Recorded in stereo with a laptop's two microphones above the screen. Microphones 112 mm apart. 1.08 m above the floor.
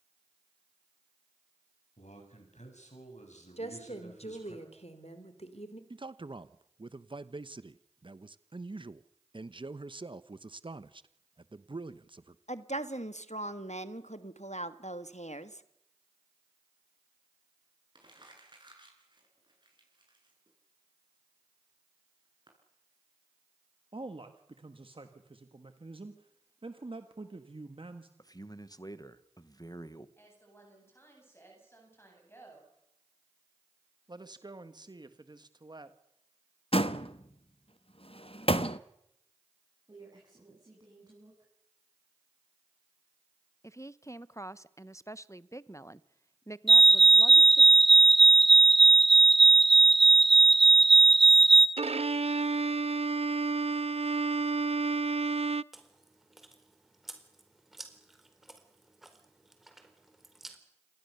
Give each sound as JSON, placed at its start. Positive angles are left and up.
{"t": 2.0, "sound": "a man speaking", "side_deg": 85, "distance_m": 8.0}
{"t": 3.6, "sound": "a woman speaking", "side_deg": 65, "distance_m": 3.0}
{"t": 5.9, "sound": "a man speaking", "side_deg": -45, "distance_m": 1.1}
{"t": 12.5, "sound": "a woman speaking", "side_deg": 80, "distance_m": 1.5}
{"t": 17.9, "sound": "crumpling", "side_deg": -40, "distance_m": 9.0}
{"t": 23.9, "sound": "a man speaking", "side_deg": -50, "distance_m": 1.5}
{"t": 28.2, "sound": "a man speaking", "side_deg": 35, "distance_m": 1.2}
{"t": 30.2, "sound": "a woman speaking", "side_deg": 20, "distance_m": 9.0}
{"t": 34.1, "sound": "a man speaking", "side_deg": -40, "distance_m": 1.6}
{"t": 36.7, "sound": "a door slam", "side_deg": 55, "distance_m": 1.1}
{"t": 39.9, "sound": "a woman speaking", "side_deg": -35, "distance_m": 8.5}
{"t": 43.6, "sound": "a woman speaking", "side_deg": 25, "distance_m": 1.0}
{"t": 46.7, "sound": "a fire alarm", "side_deg": 0, "distance_m": 1.5}
{"t": 51.8, "sound": "a violin", "side_deg": -60, "distance_m": 0.6}
{"t": 55.7, "sound": "chewing", "side_deg": 0, "distance_m": 4.5}